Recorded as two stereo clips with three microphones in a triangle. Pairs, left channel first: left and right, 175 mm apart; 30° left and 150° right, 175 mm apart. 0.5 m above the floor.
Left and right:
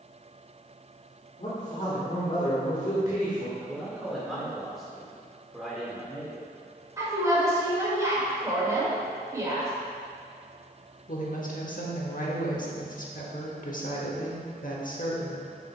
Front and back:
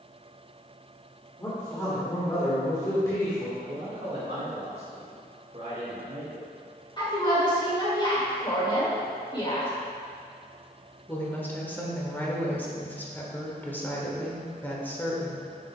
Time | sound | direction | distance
1.4 | a man speaking | 90° left | 1.7 m
3.6 | a man speaking | 175° right | 1.7 m
7.0 | a woman speaking | 25° right | 2 m
11.1 | a woman speaking | 105° left | 1.2 m